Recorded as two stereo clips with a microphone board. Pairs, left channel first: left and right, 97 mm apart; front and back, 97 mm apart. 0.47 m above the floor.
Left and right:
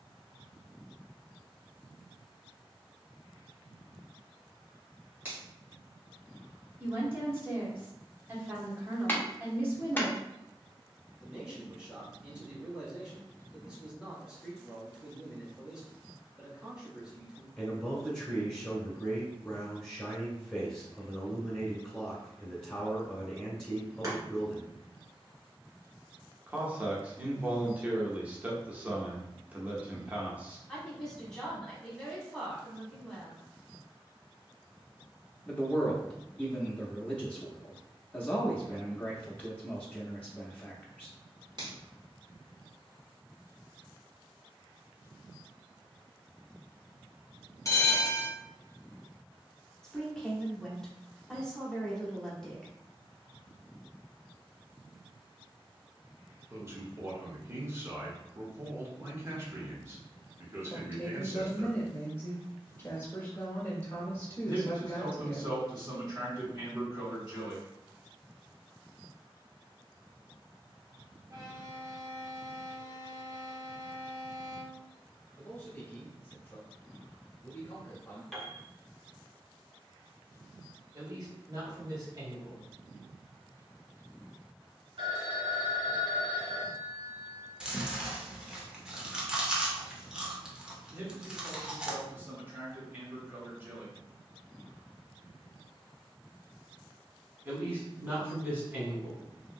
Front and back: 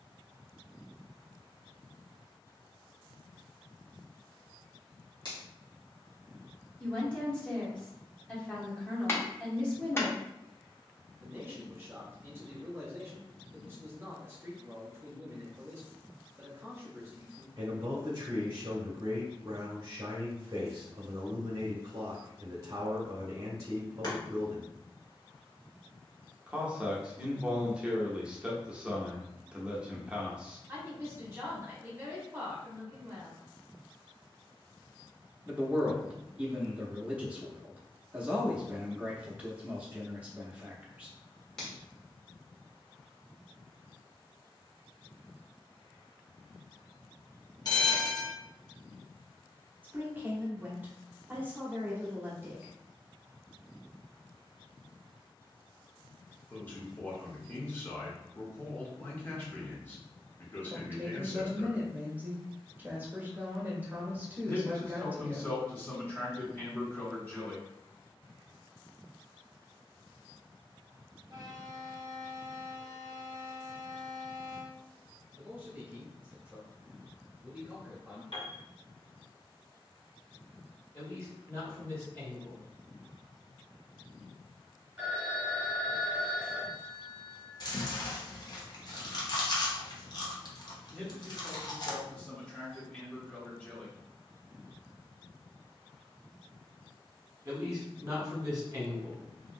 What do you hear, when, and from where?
5.2 s a finger snap: 25° right, 1.4 m
6.8 s a woman speaking: 65° right, 1.3 m
9.1 s a clap: 35° left, 0.6 m
11.2 s a man speaking: 155° right, 1.3 m
17.6 s a man speaking: 160° left, 0.9 m
24.0 s chopping: 40° right, 1.6 m
26.5 s a man speaking: 125° right, 0.7 m
30.7 s a woman speaking: 165° left, 1.4 m
35.5 s a man speaking: 135° left, 0.7 m
41.6 s a finger snap: 85° right, 1.3 m
47.6 s a bell: 40° left, 0.6 m
49.8 s a woman speaking: 160° left, 0.9 m
56.5 s a man speaking: 55° right, 0.9 m
60.7 s a woman speaking: 130° left, 1.0 m
64.5 s a man speaking: 50° right, 1.9 m
71.3 s a violin: 135° right, 0.8 m
75.4 s a man speaking: 125° left, 1.1 m
78.3 s a piano: 5° left, 1.1 m
80.9 s a man speaking: 60° right, 1.9 m
85.0 s a phone ringing: 105° right, 1.2 m
87.6 s chewing: 10° right, 0.8 m
90.9 s a man speaking: 55° right, 1.0 m
97.5 s a man speaking: 145° right, 1.2 m